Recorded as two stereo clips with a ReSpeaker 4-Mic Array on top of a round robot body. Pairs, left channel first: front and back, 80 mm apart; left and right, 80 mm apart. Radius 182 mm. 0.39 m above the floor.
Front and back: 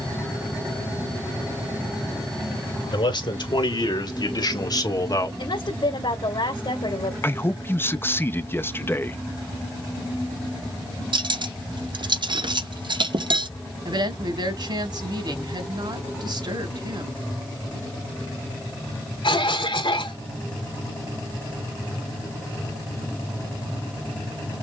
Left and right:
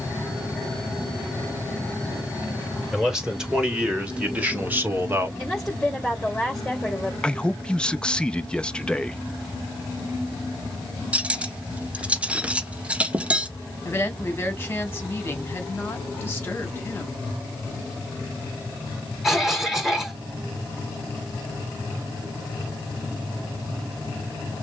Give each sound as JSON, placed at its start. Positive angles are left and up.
{"t": 2.9, "sound": "a man speaking", "azimuth_deg": -5, "distance_m": 2.5}
{"t": 5.4, "sound": "a woman speaking", "azimuth_deg": 10, "distance_m": 2.0}
{"t": 7.2, "sound": "a man speaking", "azimuth_deg": 25, "distance_m": 0.8}
{"t": 11.1, "sound": "cutlery clinking", "azimuth_deg": -165, "distance_m": 0.9}
{"t": 13.8, "sound": "a woman speaking", "azimuth_deg": 155, "distance_m": 2.5}
{"t": 19.2, "sound": "a cough", "azimuth_deg": -5, "distance_m": 2.0}